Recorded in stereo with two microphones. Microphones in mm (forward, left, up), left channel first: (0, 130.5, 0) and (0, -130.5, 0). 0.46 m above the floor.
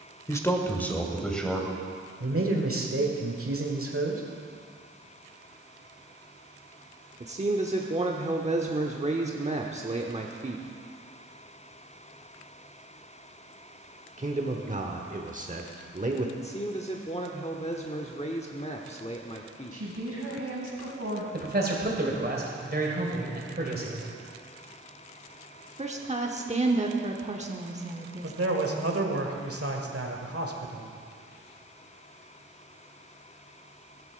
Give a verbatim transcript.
He stopped himself with a sharp, "I made a mistake in accusing this host?" It seemed as if one of Helvesmer's raised maps lay at my feet. Kingdom of God, it was said, lay with... It seemed as if one of Helvesmer's raised maps lay at my feet. She beat her hands to the floor. The professor took the request, very humbly and courteously. First class stand-up for a parcel I was never did. But there was other work besides that of the hospital.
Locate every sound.
0.3 s a man speaking: 10° left (ahead or behind), 1.3 m; by 1.7 s centre (ahead or behind), 2.5 m
2.2 s a man speaking: 55° right (ahead or behind), 1.4 m
7.2 s a man speaking: 25° right (ahead or behind), 0.9 m
14.2 s a man speaking: 30° right (ahead or behind), 1.1 m
16.4 s a man speaking: 25° left (ahead or behind), 0.9 m
19.7 s a woman speaking: 65° right (ahead or behind), 4 m
21.3 s a man speaking: 35° right (ahead or behind), 2.5 m
25.8 s a woman speaking: 25° right (ahead or behind), 1.0 m
28.2 s a man speaking: 60° right (ahead or behind), 1.8 m